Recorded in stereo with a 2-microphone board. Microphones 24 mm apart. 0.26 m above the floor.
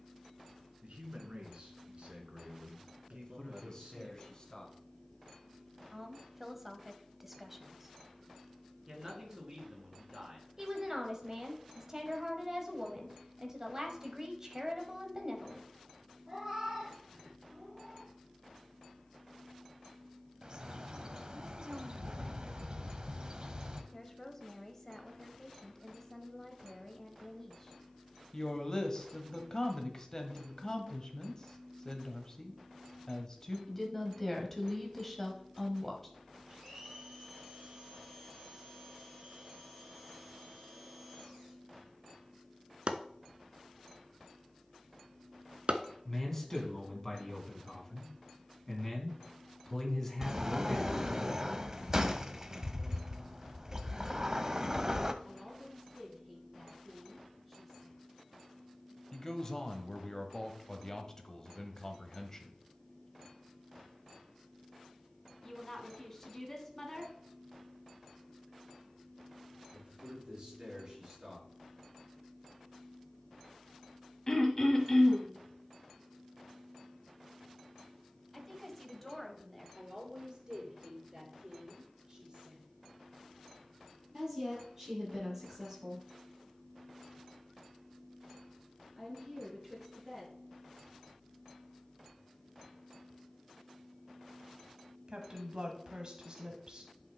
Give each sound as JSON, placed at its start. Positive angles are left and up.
{"t": 0.8, "sound": "a man speaking", "side_deg": -60, "distance_m": 2.5}
{"t": 3.1, "sound": "a man speaking", "side_deg": 30, "distance_m": 2.0}
{"t": 5.9, "sound": "a woman speaking", "side_deg": -10, "distance_m": 1.1}
{"t": 8.9, "sound": "a man speaking", "side_deg": -20, "distance_m": 3.5}
{"t": 10.6, "sound": "a woman speaking", "side_deg": -25, "distance_m": 1.4}
{"t": 16.3, "sound": "a cat meowing", "side_deg": -30, "distance_m": 3.0}
{"t": 20.4, "sound": "a bird", "side_deg": -40, "distance_m": 0.6}
{"t": 23.9, "sound": "a woman speaking", "side_deg": 20, "distance_m": 1.1}
{"t": 28.3, "sound": "a woman speaking", "side_deg": 30, "distance_m": 1.3}
{"t": 33.7, "sound": "a woman speaking", "side_deg": 5, "distance_m": 1.2}
{"t": 36.5, "sound": "a blender", "side_deg": -25, "distance_m": 4.5}
{"t": 42.9, "sound": "chopping", "side_deg": -55, "distance_m": 0.7}
{"t": 46.0, "sound": "a man speaking", "side_deg": 20, "distance_m": 3.0}
{"t": 50.2, "sound": "a sliding door", "side_deg": -25, "distance_m": 0.6}
{"t": 55.2, "sound": "a woman speaking", "side_deg": 0, "distance_m": 4.0}
{"t": 59.1, "sound": "a man speaking", "side_deg": 25, "distance_m": 1.1}
{"t": 65.4, "sound": "a woman speaking", "side_deg": 20, "distance_m": 2.0}
{"t": 69.7, "sound": "a man speaking", "side_deg": -35, "distance_m": 4.5}
{"t": 74.3, "sound": "throat clearing", "side_deg": 25, "distance_m": 1.5}
{"t": 78.3, "sound": "a woman speaking", "side_deg": 5, "distance_m": 1.7}
{"t": 79.8, "sound": "a woman speaking", "side_deg": -40, "distance_m": 3.5}
{"t": 84.1, "sound": "a woman speaking", "side_deg": -15, "distance_m": 5.0}
{"t": 88.9, "sound": "a woman speaking", "side_deg": 0, "distance_m": 4.5}
{"t": 95.1, "sound": "a woman speaking", "side_deg": -45, "distance_m": 1.3}